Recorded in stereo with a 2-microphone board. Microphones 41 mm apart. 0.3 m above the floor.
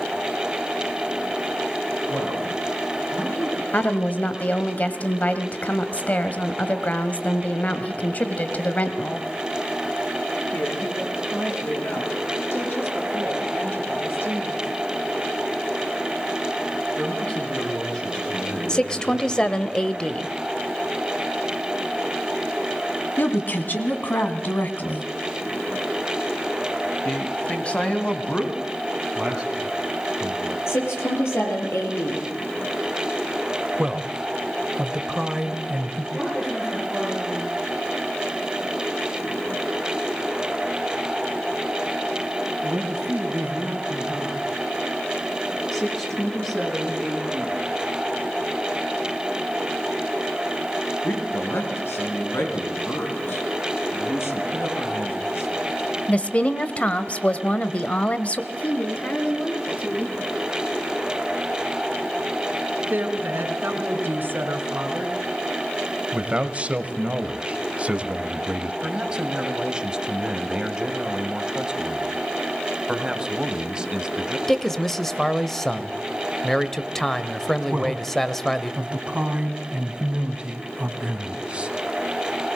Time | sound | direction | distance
2.1 | a man speaking | 70° left (ahead or behind) | 7.5 m
3.7 | a woman speaking | 40° left (ahead or behind) | 1.3 m
10.5 | a woman speaking | 60° left (ahead or behind) | 5.5 m
17.0 | a man speaking | 30° left (ahead or behind) | 9 m
18.7 | a woman speaking | 20° left (ahead or behind) | 0.9 m
23.2 | a woman speaking | 45° left (ahead or behind) | 2 m
27.1 | a man speaking | 30° left (ahead or behind) | 2.5 m
29.1 | a man speaking | centre (ahead or behind) | 3 m
30.7 | a woman speaking | 80° left | 6 m
33.8 | a man speaking | 20° right (ahead or behind) | 1.0 m
36.1 | a woman speaking | 25° left (ahead or behind) | 8 m
42.6 | a man speaking | 55° right (ahead or behind) | 3 m
45.7 | a woman speaking | 10° left (ahead or behind) | 5.5 m
51.0 | a man speaking | 65° left (ahead or behind) | 5 m
56.1 | a woman speaking | 30° left (ahead or behind) | 1.0 m
58.5 | a woman speaking | 35° left (ahead or behind) | 3.5 m
62.9 | a woman speaking | 55° right (ahead or behind) | 3.5 m
66.1 | a man speaking | 35° right (ahead or behind) | 1.3 m
68.8 | a man speaking | 20° right (ahead or behind) | 2 m
74.5 | a man speaking | 5° left (ahead or behind) | 0.9 m
77.7 | a man speaking | 30° right (ahead or behind) | 1.7 m